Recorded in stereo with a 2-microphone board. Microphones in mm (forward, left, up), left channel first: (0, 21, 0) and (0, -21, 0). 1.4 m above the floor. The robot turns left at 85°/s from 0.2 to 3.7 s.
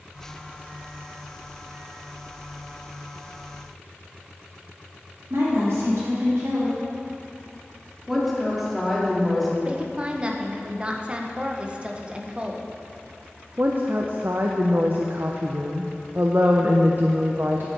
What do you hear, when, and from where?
5.3 s a woman speaking: 80° right, 3.5 m
8.1 s a woman speaking: centre (ahead or behind), 2.5 m
9.7 s a woman speaking: 25° right (ahead or behind), 1.0 m
13.6 s a woman speaking: 50° right (ahead or behind), 0.7 m